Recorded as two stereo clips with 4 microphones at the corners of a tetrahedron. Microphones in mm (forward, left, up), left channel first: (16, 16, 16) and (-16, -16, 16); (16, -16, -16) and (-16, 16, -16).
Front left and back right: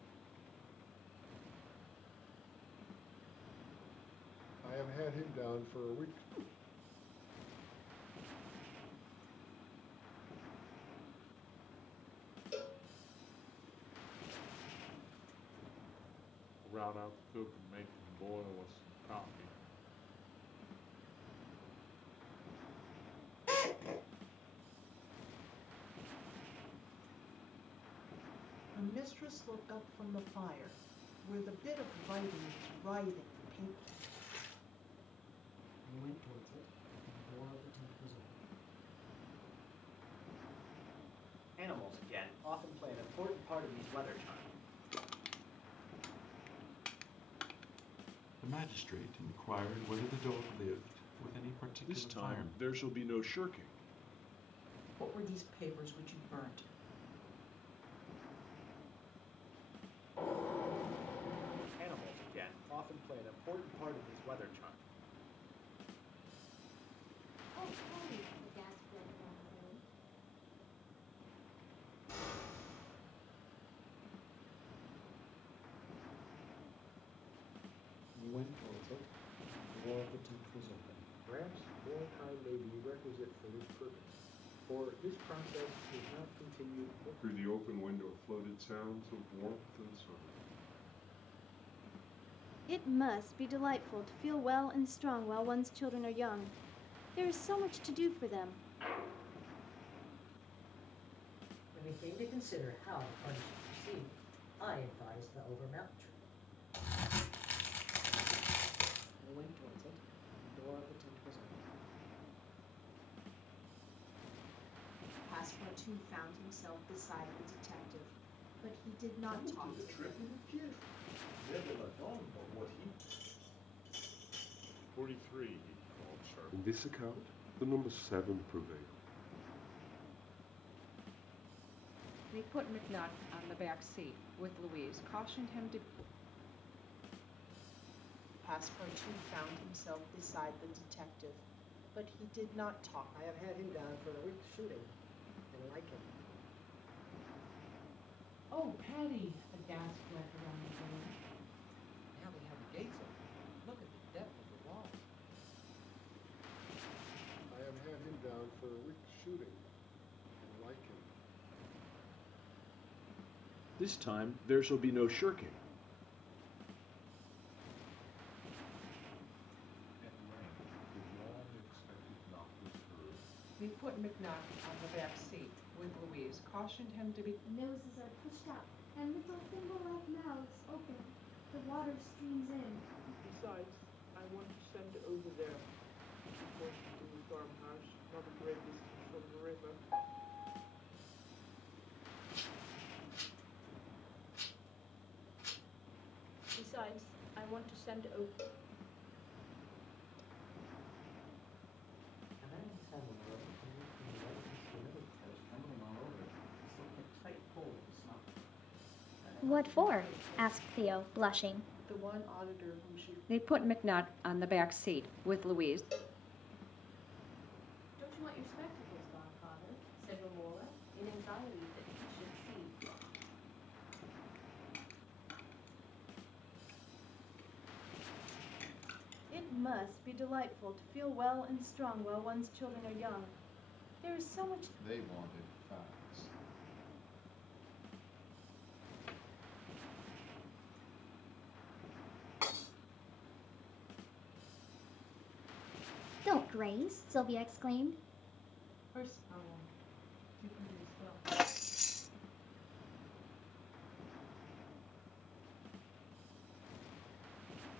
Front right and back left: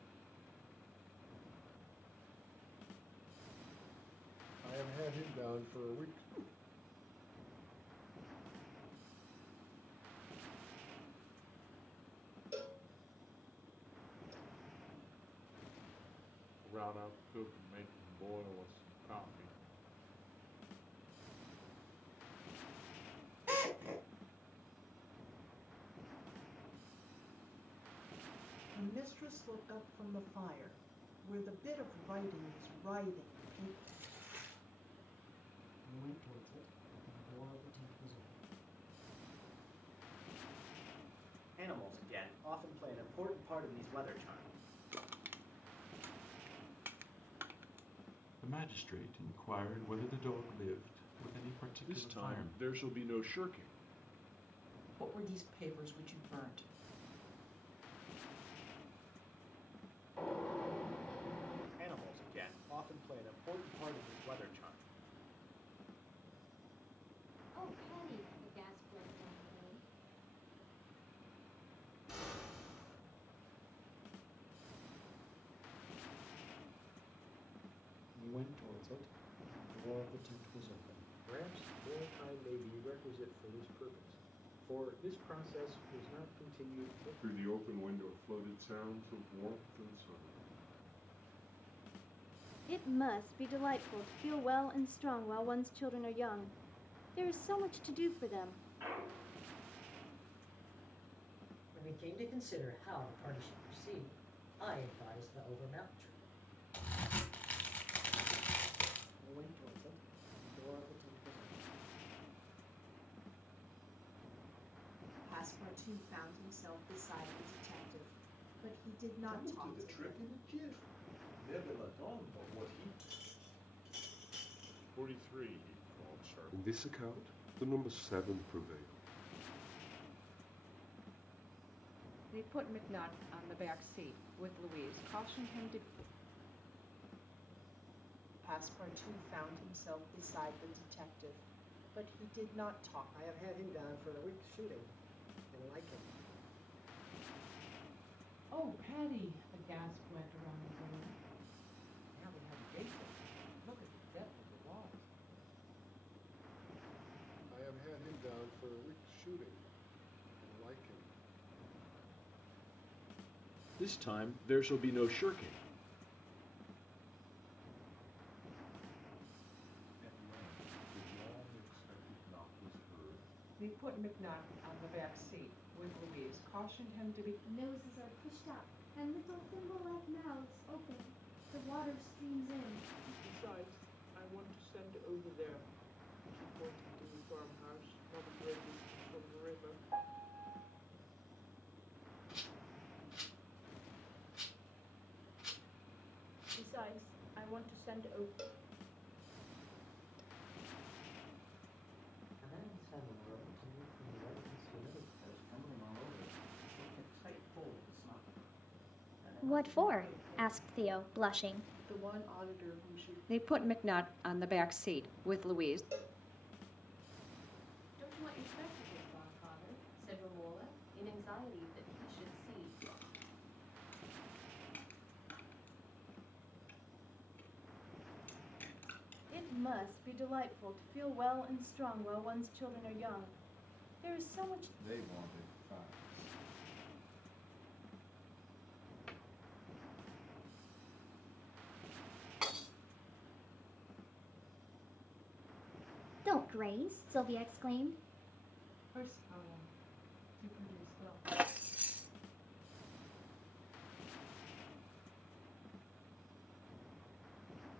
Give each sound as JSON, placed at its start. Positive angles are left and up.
{"t": 4.6, "sound": "a man speaking", "azimuth_deg": 85, "distance_m": 1.6}
{"t": 6.3, "sound": "a cat meowing", "azimuth_deg": 170, "distance_m": 3.0}
{"t": 12.5, "sound": "a cowbell", "azimuth_deg": 155, "distance_m": 4.0}
{"t": 16.6, "sound": "a man speaking", "azimuth_deg": 140, "distance_m": 1.0}
{"t": 23.5, "sound": "a drill", "azimuth_deg": 90, "distance_m": 4.5}
{"t": 28.8, "sound": "a woman speaking", "azimuth_deg": 140, "distance_m": 5.0}
{"t": 33.8, "sound": "crumpling", "azimuth_deg": 85, "distance_m": 6.0}
{"t": 35.9, "sound": "a man speaking", "azimuth_deg": 10, "distance_m": 3.5}
{"t": 41.6, "sound": "a man speaking", "azimuth_deg": 155, "distance_m": 5.0}
{"t": 44.9, "sound": "crushing", "azimuth_deg": 110, "distance_m": 0.6}
{"t": 48.4, "sound": "a man speaking", "azimuth_deg": 0, "distance_m": 1.9}
{"t": 51.9, "sound": "a man speaking", "azimuth_deg": 125, "distance_m": 1.0}
{"t": 55.0, "sound": "a woman speaking", "azimuth_deg": 65, "distance_m": 3.0}
{"t": 60.2, "sound": "a gunshot", "azimuth_deg": 25, "distance_m": 3.0}
{"t": 61.8, "sound": "a man speaking", "azimuth_deg": -175, "distance_m": 1.6}
{"t": 67.5, "sound": "a woman speaking", "azimuth_deg": 45, "distance_m": 8.5}
{"t": 72.1, "sound": "an explosion", "azimuth_deg": 50, "distance_m": 5.0}
{"t": 78.2, "sound": "a man speaking", "azimuth_deg": 50, "distance_m": 1.7}
{"t": 81.3, "sound": "a man speaking", "azimuth_deg": -170, "distance_m": 1.5}
{"t": 87.2, "sound": "a man speaking", "azimuth_deg": 115, "distance_m": 3.5}
{"t": 92.7, "sound": "a woman speaking", "azimuth_deg": -25, "distance_m": 0.8}
{"t": 98.8, "sound": "a clunk", "azimuth_deg": 140, "distance_m": 5.5}
{"t": 101.7, "sound": "a man speaking", "azimuth_deg": 40, "distance_m": 7.0}
{"t": 106.7, "sound": "a crack", "azimuth_deg": 10, "distance_m": 2.5}
{"t": 109.2, "sound": "a man speaking", "azimuth_deg": 155, "distance_m": 1.8}
{"t": 115.3, "sound": "a woman speaking", "azimuth_deg": 125, "distance_m": 5.0}
{"t": 119.3, "sound": "a man speaking", "azimuth_deg": 45, "distance_m": 7.0}
{"t": 123.0, "sound": "a clink", "azimuth_deg": 55, "distance_m": 6.5}
{"t": 125.0, "sound": "a man speaking", "azimuth_deg": 75, "distance_m": 1.5}
{"t": 126.5, "sound": "a man speaking", "azimuth_deg": -165, "distance_m": 1.0}
{"t": 132.3, "sound": "a woman speaking", "azimuth_deg": 170, "distance_m": 1.0}
{"t": 135.9, "sound": "a cupboard door", "azimuth_deg": 10, "distance_m": 1.2}
{"t": 138.4, "sound": "a woman speaking", "azimuth_deg": 165, "distance_m": 2.0}
{"t": 143.1, "sound": "a man speaking", "azimuth_deg": 165, "distance_m": 4.0}
{"t": 148.5, "sound": "a woman speaking", "azimuth_deg": 145, "distance_m": 3.0}
{"t": 152.1, "sound": "a man speaking", "azimuth_deg": 135, "distance_m": 2.5}
{"t": 157.5, "sound": "a man speaking", "azimuth_deg": 65, "distance_m": 1.3}
{"t": 163.8, "sound": "a man speaking", "azimuth_deg": -100, "distance_m": 0.7}
{"t": 170.0, "sound": "a man speaking", "azimuth_deg": 65, "distance_m": 5.0}
{"t": 173.6, "sound": "a woman speaking", "azimuth_deg": 135, "distance_m": 4.0}
{"t": 177.4, "sound": "a woman speaking", "azimuth_deg": 50, "distance_m": 4.0}
{"t": 183.2, "sound": "a woman speaking", "azimuth_deg": -170, "distance_m": 1.6}
{"t": 189.9, "sound": "a piano", "azimuth_deg": 140, "distance_m": 3.5}
{"t": 192.3, "sound": "a rattle", "azimuth_deg": 55, "distance_m": 7.5}
{"t": 196.6, "sound": "a woman speaking", "azimuth_deg": 125, "distance_m": 2.0}
{"t": 198.4, "sound": "a cowbell", "azimuth_deg": 65, "distance_m": 1.2}
{"t": 202.4, "sound": "a man speaking", "azimuth_deg": 30, "distance_m": 3.5}
{"t": 205.2, "sound": "a man speaking", "azimuth_deg": 90, "distance_m": 3.5}
{"t": 209.4, "sound": "a woman speaking", "azimuth_deg": -165, "distance_m": 0.7}
{"t": 211.8, "sound": "a woman speaking", "azimuth_deg": 165, "distance_m": 3.5}
{"t": 213.3, "sound": "a woman speaking", "azimuth_deg": -160, "distance_m": 0.8}
{"t": 215.9, "sound": "a cowbell", "azimuth_deg": 125, "distance_m": 1.6}
{"t": 218.0, "sound": "a woman speaking", "azimuth_deg": 45, "distance_m": 7.0}
{"t": 222.8, "sound": "crushing", "azimuth_deg": 0, "distance_m": 3.0}
{"t": 229.3, "sound": "a woman speaking", "azimuth_deg": 175, "distance_m": 1.9}
{"t": 234.8, "sound": "a man speaking", "azimuth_deg": 110, "distance_m": 3.0}
{"t": 239.1, "sound": "a cupboard door", "azimuth_deg": 25, "distance_m": 1.7}
{"t": 242.4, "sound": "breaking glass", "azimuth_deg": -155, "distance_m": 2.5}
{"t": 246.2, "sound": "a woman speaking", "azimuth_deg": 165, "distance_m": 0.9}
{"t": 248.9, "sound": "a woman speaking", "azimuth_deg": 90, "distance_m": 3.0}
{"t": 251.2, "sound": "keys jangling", "azimuth_deg": 145, "distance_m": 0.6}